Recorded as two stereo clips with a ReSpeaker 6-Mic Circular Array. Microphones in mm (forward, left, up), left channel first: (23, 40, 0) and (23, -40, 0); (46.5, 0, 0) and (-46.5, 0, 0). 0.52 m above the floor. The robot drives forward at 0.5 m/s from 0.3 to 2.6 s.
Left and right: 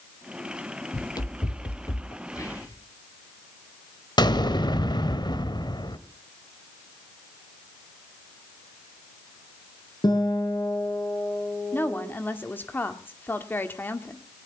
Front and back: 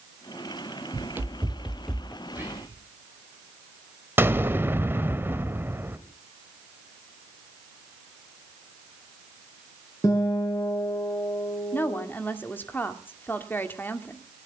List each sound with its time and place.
0.9 s running footsteps: 120° left, 1.1 m; by 2.2 s 75° left, 0.9 m
2.3 s whispering: 120° left, 2 m
4.2 s an explosion: 115° left, 1.1 m
10.0 s a guitar: 55° left, 6 m
11.7 s a woman speaking: 50° left, 1.5 m